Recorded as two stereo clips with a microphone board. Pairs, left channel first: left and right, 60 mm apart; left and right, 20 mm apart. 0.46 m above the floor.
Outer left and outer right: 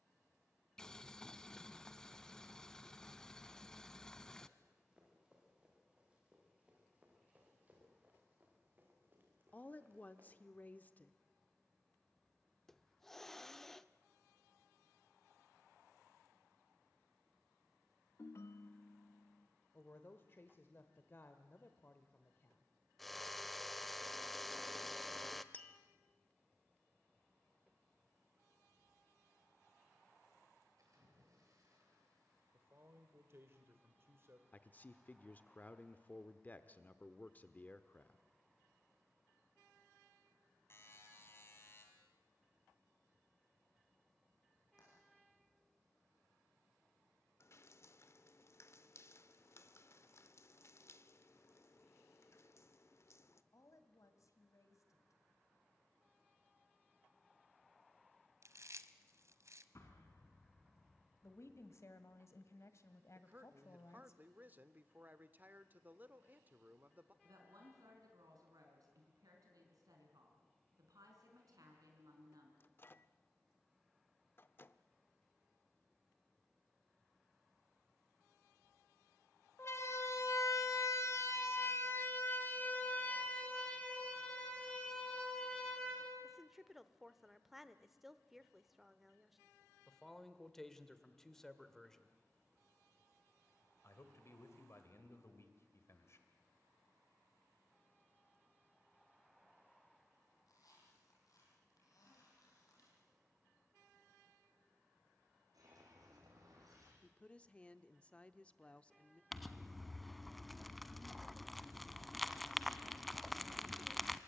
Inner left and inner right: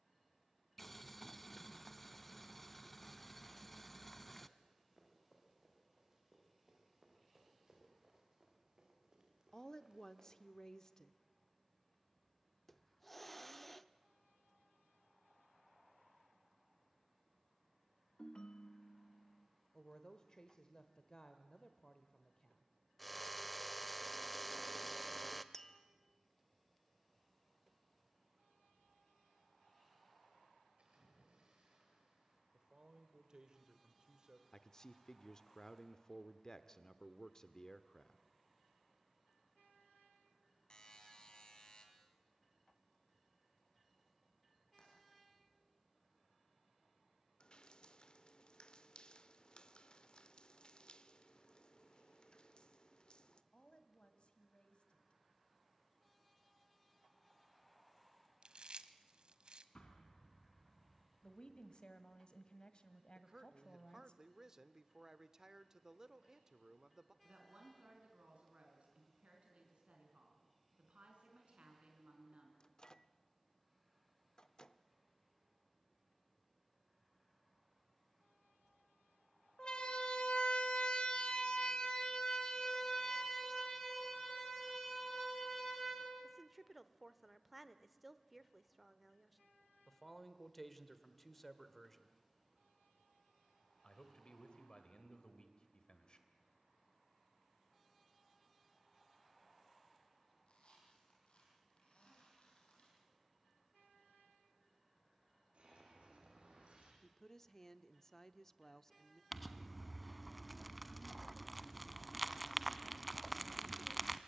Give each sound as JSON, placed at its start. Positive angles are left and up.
{"t": 0.8, "sound": "boiling", "side_deg": 10, "distance_m": 0.9}
{"t": 4.6, "sound": "running footsteps", "side_deg": -10, "distance_m": 8.0}
{"t": 9.5, "sound": "a woman speaking", "side_deg": 25, "distance_m": 0.9}
{"t": 12.7, "sound": "a hiss", "side_deg": 5, "distance_m": 0.6}
{"t": 18.2, "sound": "a ringtone", "side_deg": 50, "distance_m": 0.6}
{"t": 19.7, "sound": "a woman speaking", "side_deg": 35, "distance_m": 1.3}
{"t": 23.0, "sound": "a drill", "side_deg": 0, "distance_m": 0.9}
{"t": 25.5, "sound": "tapping", "side_deg": 25, "distance_m": 1.0}
{"t": 30.8, "sound": "a splash", "side_deg": -70, "distance_m": 8.5}
{"t": 32.5, "sound": "a man speaking", "side_deg": -40, "distance_m": 1.6}
{"t": 34.5, "sound": "a man speaking", "side_deg": 30, "distance_m": 1.0}
{"t": 40.7, "sound": "a buzzer", "side_deg": 45, "distance_m": 4.0}
{"t": 44.8, "sound": "writing", "side_deg": 90, "distance_m": 8.5}
{"t": 47.4, "sound": "dripping", "side_deg": 50, "distance_m": 0.7}
{"t": 53.5, "sound": "a woman speaking", "side_deg": 60, "distance_m": 2.5}
{"t": 58.4, "sound": "chewing", "side_deg": -55, "distance_m": 1.0}
{"t": 59.8, "sound": "an explosion", "side_deg": 50, "distance_m": 3.0}
{"t": 61.2, "sound": "a woman speaking", "side_deg": 50, "distance_m": 2.0}
{"t": 63.1, "sound": "a man speaking", "side_deg": -30, "distance_m": 1.0}
{"t": 67.2, "sound": "a woman speaking", "side_deg": -80, "distance_m": 4.5}
{"t": 72.6, "sound": "a microwave", "side_deg": 35, "distance_m": 0.7}
{"t": 79.6, "sound": "a siren", "side_deg": 45, "distance_m": 2.0}
{"t": 86.2, "sound": "a woman speaking", "side_deg": 0, "distance_m": 1.0}
{"t": 89.9, "sound": "a man speaking", "side_deg": 5, "distance_m": 1.7}
{"t": 93.8, "sound": "a man speaking", "side_deg": 50, "distance_m": 2.5}
{"t": 100.5, "sound": "a squeak", "side_deg": 70, "distance_m": 8.0}
{"t": 105.5, "sound": "a whoosh", "side_deg": -75, "distance_m": 9.0}
{"t": 107.0, "sound": "a woman speaking", "side_deg": 20, "distance_m": 0.7}
{"t": 109.3, "sound": "crumpling", "side_deg": 5, "distance_m": 0.8}